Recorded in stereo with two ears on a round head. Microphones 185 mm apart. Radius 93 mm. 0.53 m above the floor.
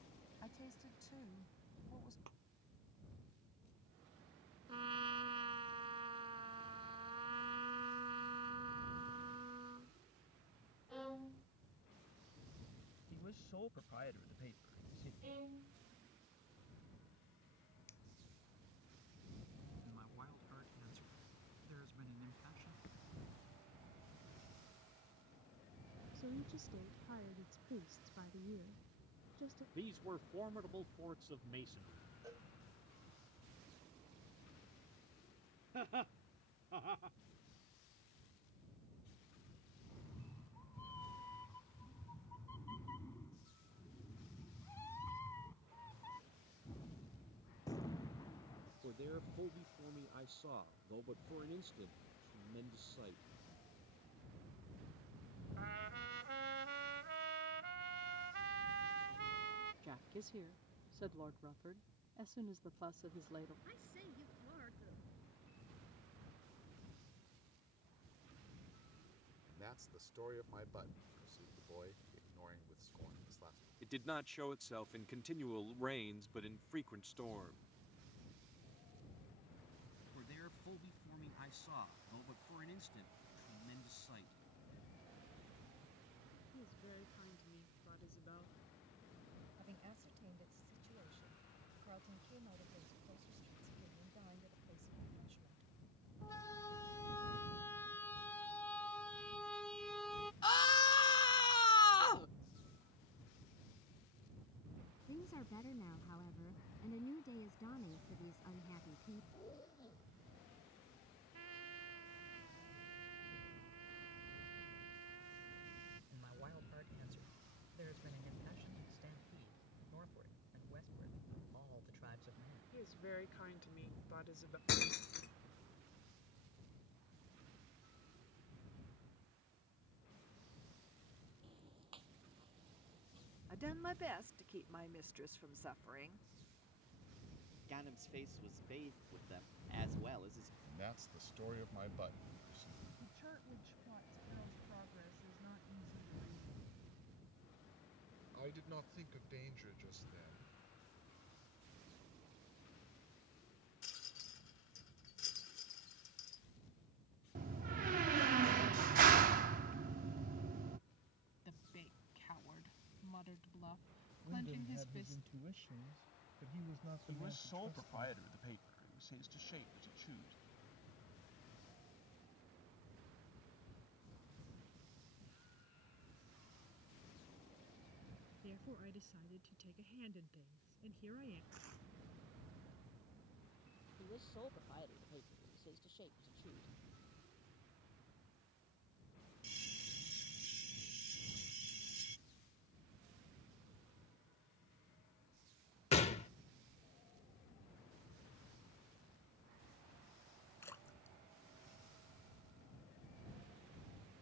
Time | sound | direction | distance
0.4 | a woman speaking | 20° left (ahead or behind) | ?
2.3 | a clap | 70° right (ahead or behind) | ?
4.7 | a trumpet | 25° right (ahead or behind) | ?
10.9 | a violin | centre (ahead or behind) | ?
13.1 | a man speaking | 50° left (ahead or behind) | ?
15.2 | a violin | 40° right (ahead or behind) | ?
17.9 | a finger snap | 15° left (ahead or behind) | ?
19.8 | a man speaking | 75° right (ahead or behind) | ?
22.8 | a thud | 50° left (ahead or behind) | ?
26.1 | a woman speaking | 60° right (ahead or behind) | ?
29.8 | a man speaking | 20° right (ahead or behind) | ?
32.2 | a cowbell | 15° right (ahead or behind) | ?
35.7 | laughter | 45° right (ahead or behind) | ?
39.9 | a cat meowing | 10° left (ahead or behind) | ?
46.6 | a gunshot | 20° left (ahead or behind) | ?
48.8 | a man speaking | 50° right (ahead or behind) | ?
55.6 | a trumpet | 55° right (ahead or behind) | ?
59.8 | a woman speaking | 25° right (ahead or behind) | ?
63.6 | a woman speaking | 45° right (ahead or behind) | ?
69.5 | a man speaking | 20° right (ahead or behind) | ?
73.8 | a man speaking | centre (ahead or behind) | ?
80.1 | a man speaking | 60° left (ahead or behind) | ?
86.5 | a woman speaking | 30° left (ahead or behind) | ?
89.6 | a woman speaking | 35° right (ahead or behind) | ?
96.2 | a siren | 15° left (ahead or behind) | ?
100.4 | a scream | 25° left (ahead or behind) | ?
105.1 | a woman speaking | 15° left (ahead or behind) | ?
109.3 | a zipper | 20° left (ahead or behind) | ?
111.3 | a trumpet | 75° right (ahead or behind) | ?
116.1 | a man speaking | 60° right (ahead or behind) | ?
122.7 | a woman speaking | 60° left (ahead or behind) | ?
124.7 | breaking glass | 50° left (ahead or behind) | ?
131.4 | ticking | 25° right (ahead or behind) | ?
133.5 | a woman speaking | 10° right (ahead or behind) | ?
137.7 | a man speaking | 35° right (ahead or behind) | ?
140.6 | a man speaking | 40° right (ahead or behind) | ?
143.0 | a woman speaking | 55° right (ahead or behind) | ?
148.3 | a man speaking | 50° right (ahead or behind) | ?
153.8 | a rattle | 65° left (ahead or behind) | ?
157.3 | a door slam | 40° right (ahead or behind) | ?
161.4 | a woman speaking | 35° left (ahead or behind) | ?
164.2 | a man speaking | 40° right (ahead or behind) | ?
167.1 | a man speaking | 20° left (ahead or behind) | ?
178.4 | a woman speaking | 40° right (ahead or behind) | ?
181.5 | tearing paper | 85° right | ?
184.0 | a man speaking | 20° left (ahead or behind) | ?
189.4 | a bell | 80° right | ?
195.9 | a gunshot | 30° left (ahead or behind) | ?
200.6 | a splash | 15° left (ahead or behind) | ?